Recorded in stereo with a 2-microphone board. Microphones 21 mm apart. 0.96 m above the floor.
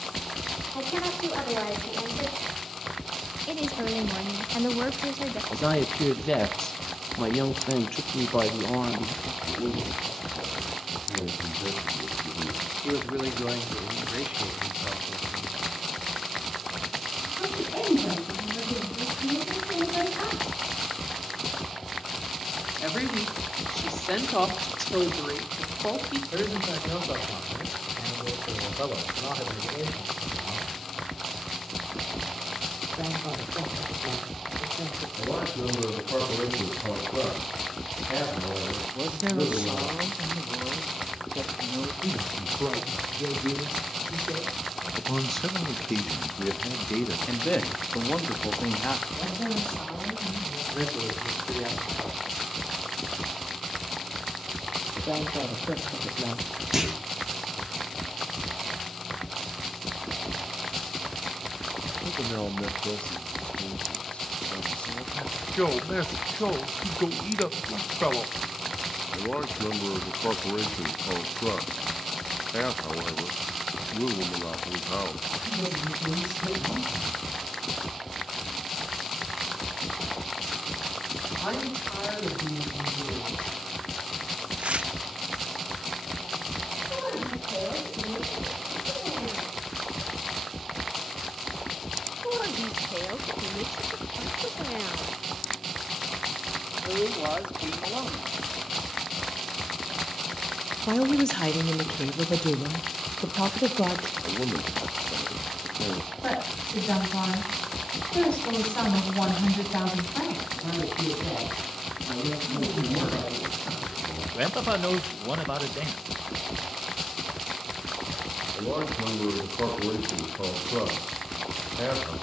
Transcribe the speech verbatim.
I cannot do otherwise, he answered. It is early morning, and the workers are dead. As I appeared next, my young friend took me by the arm. He was really going to ingratiate himself with me. How could anybody ever do this to make anybody up? Every week, she sent off to Tilbury to faulty. There is in fact no such contract, and a willful fellow cannot have any relations with the contract. Sounds like a thing, the last member of the corporation is called Clark. Half, however, was there a sorrow in the world that no do not be frightened, Joe dearest, he said. Upon several occasions we have had data, and then the wonderful thing happened. Was there a sorrow in the world? Eventually, his curiosity caught him. The grandfather pursed up his mouth. Coconel met Wilson at the schoolhouse about the salt. Master Joe, Master Joe, he go eat a black fellow. A large member of the corporation is called trust. Half, however, will monopoly power. He doesn't look really straight on time. I'm tired of being engaged. What are details that you make me fuss about? Who are these tales that you make such a fuss about? Who was P. Maloney? While he was hiding in the cave of Adullam, the prophet of God... A woman prophesied it, because... But, said Dunbar, there is still a sum of one hundred thousand francs. Now that she is dead, my young cousin nobody is comfortable. Grandpapa knows one about a dance. A large member of the corporation is called trust. Half,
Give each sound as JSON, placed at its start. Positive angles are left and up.
{"t": 0.7, "sound": "a woman speaking", "side_deg": 75, "distance_m": 6.0}
{"t": 3.5, "sound": "a woman speaking", "side_deg": -25, "distance_m": 1.1}
{"t": 5.5, "sound": "a woman speaking", "side_deg": 30, "distance_m": 0.9}
{"t": 9.4, "sound": "a man speaking", "side_deg": -10, "distance_m": 9.0}
{"t": 12.8, "sound": "a man speaking", "side_deg": -85, "distance_m": 1.7}
{"t": 17.4, "sound": "a woman speaking", "side_deg": 0, "distance_m": 7.5}
{"t": 22.8, "sound": "a woman speaking", "side_deg": 10, "distance_m": 1.8}
{"t": 26.3, "sound": "a man speaking", "side_deg": 5, "distance_m": 2.0}
{"t": 33.0, "sound": "a woman speaking", "side_deg": -55, "distance_m": 3.0}
{"t": 35.2, "sound": "a man speaking", "side_deg": 30, "distance_m": 6.5}
{"t": 38.9, "sound": "a woman speaking", "side_deg": -65, "distance_m": 1.3}
{"t": 42.0, "sound": "a man speaking", "side_deg": -70, "distance_m": 2.0}
{"t": 45.0, "sound": "a man speaking", "side_deg": 20, "distance_m": 1.1}
{"t": 47.3, "sound": "a man speaking", "side_deg": 65, "distance_m": 1.7}
{"t": 49.1, "sound": "a woman speaking", "side_deg": 35, "distance_m": 7.5}
{"t": 50.7, "sound": "a man speaking", "side_deg": -20, "distance_m": 2.5}
{"t": 55.1, "sound": "a woman speaking", "side_deg": -70, "distance_m": 1.8}
{"t": 56.7, "sound": "a clunk", "side_deg": -20, "distance_m": 2.5}
{"t": 62.0, "sound": "a man speaking", "side_deg": 70, "distance_m": 1.0}
{"t": 65.2, "sound": "a man speaking", "side_deg": 30, "distance_m": 1.2}
{"t": 69.1, "sound": "a man speaking", "side_deg": 45, "distance_m": 0.9}
{"t": 75.4, "sound": "a man speaking", "side_deg": -35, "distance_m": 9.5}
{"t": 81.4, "sound": "a woman speaking", "side_deg": 60, "distance_m": 7.5}
{"t": 84.6, "sound": "tearing paper", "side_deg": -75, "distance_m": 0.5}
{"t": 86.9, "sound": "a woman speaking", "side_deg": -30, "distance_m": 6.5}
{"t": 92.2, "sound": "a woman speaking", "side_deg": -15, "distance_m": 0.7}
{"t": 96.8, "sound": "a man speaking", "side_deg": -60, "distance_m": 1.7}
{"t": 100.9, "sound": "a woman speaking", "side_deg": 30, "distance_m": 1.2}
{"t": 104.2, "sound": "a man speaking", "side_deg": 50, "distance_m": 1.2}
{"t": 106.2, "sound": "a woman speaking", "side_deg": 60, "distance_m": 8.0}
{"t": 110.5, "sound": "a woman speaking", "side_deg": 15, "distance_m": 7.0}
{"t": 112.5, "sound": "a man speaking", "side_deg": 80, "distance_m": 6.5}
{"t": 114.3, "sound": "a man speaking", "side_deg": -35, "distance_m": 1.0}
{"t": 118.5, "sound": "a man speaking", "side_deg": -5, "distance_m": 4.0}